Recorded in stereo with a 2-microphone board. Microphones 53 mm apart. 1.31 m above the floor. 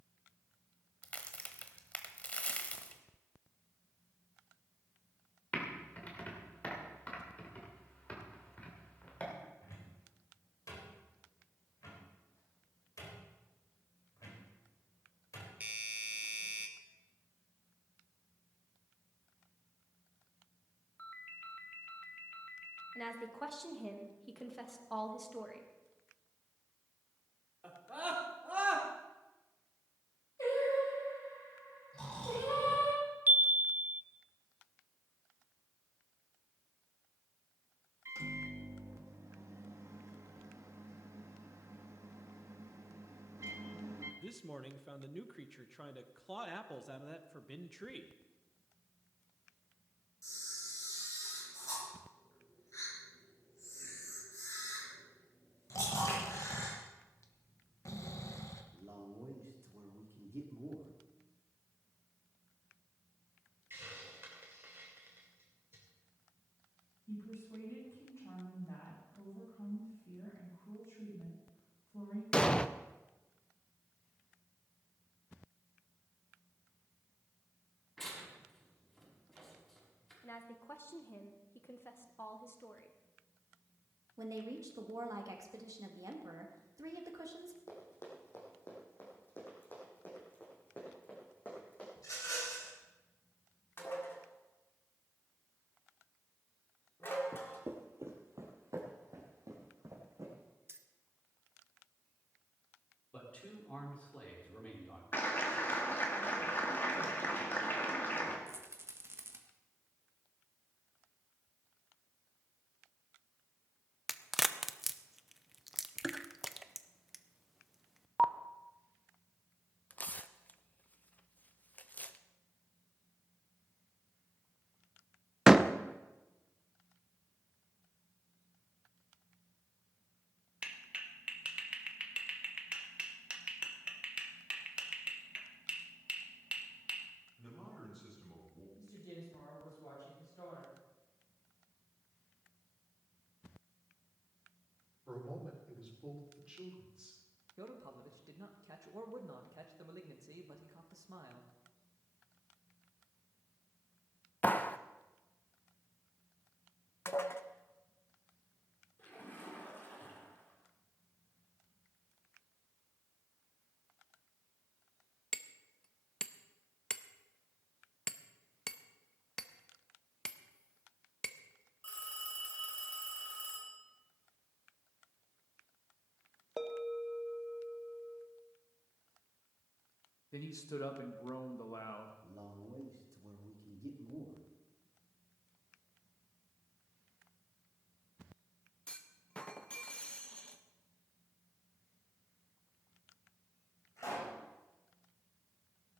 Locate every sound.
1.0 s a crack: 25° left (ahead or behind), 1.2 m
5.5 s typing on a keyboard: 25° left (ahead or behind), 2.5 m
9.6 s a cupboard door: 75° left (ahead or behind), 4 m
15.6 s a doorbell: 30° right (ahead or behind), 1.2 m
21.0 s a ringtone: 30° left (ahead or behind), 1.0 m
22.9 s a woman speaking: centre (ahead or behind), 1.8 m
27.6 s a scream: 25° right (ahead or behind), 3.5 m
30.4 s singing: 85° left, 7 m
31.9 s snoring: 15° left (ahead or behind), 4 m
33.3 s a chime: 35° right (ahead or behind), 0.5 m
38.0 s a microwave: 60° right (ahead or behind), 1.3 m
44.2 s a man speaking: 5° left (ahead or behind), 0.7 m
50.2 s a camera shutter: 65° left (ahead or behind), 6.5 m
55.7 s snoring: 60° left (ahead or behind), 1.1 m
58.7 s a man speaking: 50° right (ahead or behind), 2.5 m
63.7 s a hiss: 40° right (ahead or behind), 3 m
67.1 s a woman speaking: 55° left (ahead or behind), 7.5 m
72.3 s an explosion: 15° left (ahead or behind), 0.5 m
78.0 s tearing paper: 10° left (ahead or behind), 5.5 m
80.2 s a woman speaking: 45° left (ahead or behind), 1.2 m
84.2 s a woman speaking: 80° right, 1.8 m
87.7 s running footsteps: 50° left (ahead or behind), 3.5 m; by 91.9 s 25° left (ahead or behind), 6 m
92.0 s a rattle: 80° left, 5.5 m
93.8 s dishes clattering: 45° left (ahead or behind), 2 m
97.3 s footsteps: 35° right (ahead or behind), 1.5 m; by 100.3 s 65° right (ahead or behind), 4.5 m
100.7 s keys jangling: 45° right (ahead or behind), 0.8 m
103.1 s a man speaking: 25° left (ahead or behind), 4.5 m
105.1 s a clap: 40° left (ahead or behind), 2.0 m
108.5 s a rattle: 50° right (ahead or behind), 1.3 m
114.1 s a crack: 5° right (ahead or behind), 0.5 m
119.9 s tearing paper: 25° left (ahead or behind), 0.5 m
125.5 s a door slam: 10° right (ahead or behind), 0.5 m
130.6 s a clap: 20° right (ahead or behind), 1.1 m
137.4 s a man speaking: centre (ahead or behind), 5 m
138.8 s a woman speaking: 85° left, 6.5 m
145.1 s a man speaking: 15° right (ahead or behind), 5 m
147.6 s a man speaking: 80° right, 1.7 m
154.4 s a clap: 30° left (ahead or behind), 0.5 m
157.1 s dishes clattering: 45° left (ahead or behind), 0.6 m
159.0 s a splash: 35° left (ahead or behind), 3 m
165.3 s hammering: 15° left (ahead or behind), 0.6 m
171.8 s a phone ringing: 25° left (ahead or behind), 3 m
176.6 s a bell: centre (ahead or behind), 0.7 m
180.3 s a man speaking: 70° left (ahead or behind), 1.2 m
182.2 s a man speaking: 80° right, 2.5 m
188.9 s a clunk: 20° left (ahead or behind), 0.8 m
194.0 s a pop: 65° left (ahead or behind), 8.5 m